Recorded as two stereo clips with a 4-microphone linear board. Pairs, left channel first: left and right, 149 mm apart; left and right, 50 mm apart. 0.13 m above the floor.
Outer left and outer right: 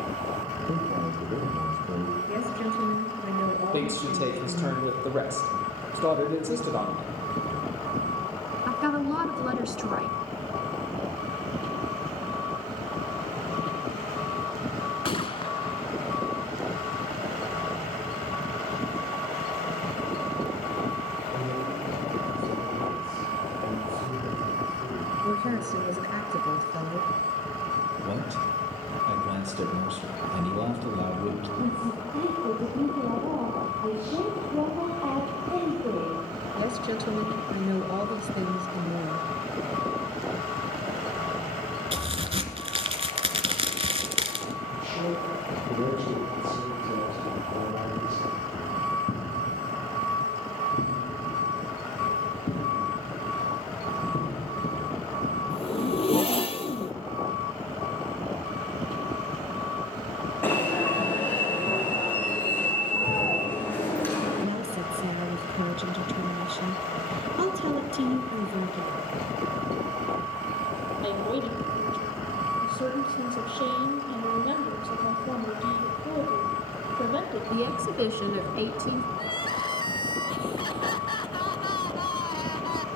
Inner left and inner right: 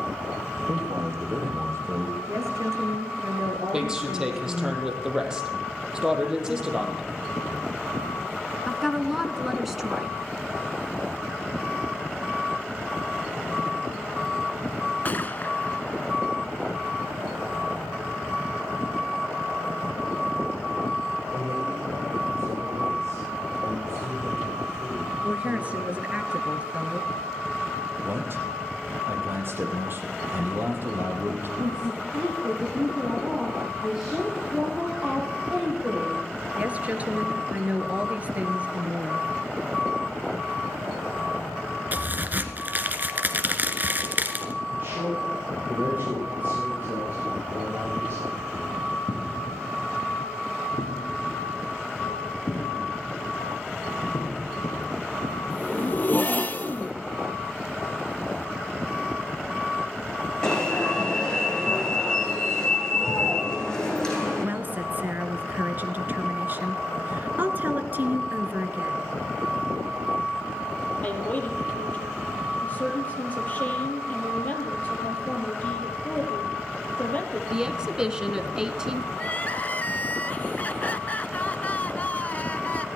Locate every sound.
0.7 s a man speaking: 70° right (ahead or behind), 4.5 m; by 2.2 s 65° right (ahead or behind), 5 m
2.3 s a woman speaking: 80° right, 8.5 m
3.7 s a man speaking: 15° right (ahead or behind), 4.5 m
8.7 s a woman speaking: 5° right (ahead or behind), 1.3 m
15.1 s a gunshot: 40° left (ahead or behind), 0.5 m
21.3 s a man speaking: 80° right, 9 m
25.2 s a woman speaking: 25° right (ahead or behind), 2 m
28.0 s a man speaking: 50° right (ahead or behind), 5 m
31.6 s a woman speaking: 10° right (ahead or behind), 5 m
36.6 s a woman speaking: 30° right (ahead or behind), 2.5 m
41.9 s a crack: 40° right (ahead or behind), 1.8 m
44.7 s a man speaking: 35° right (ahead or behind), 8 m
49.1 s footsteps: 35° left (ahead or behind), 1.9 m
55.5 s a zipper: 40° left (ahead or behind), 1.3 m
60.4 s an alarm: 15° left (ahead or behind), 6 m
64.4 s a woman speaking: 40° right (ahead or behind), 2 m
71.0 s a woman speaking: 30° left (ahead or behind), 4 m
77.5 s a woman speaking: 15° right (ahead or behind), 1.5 m
79.2 s crying: 35° left (ahead or behind), 0.6 m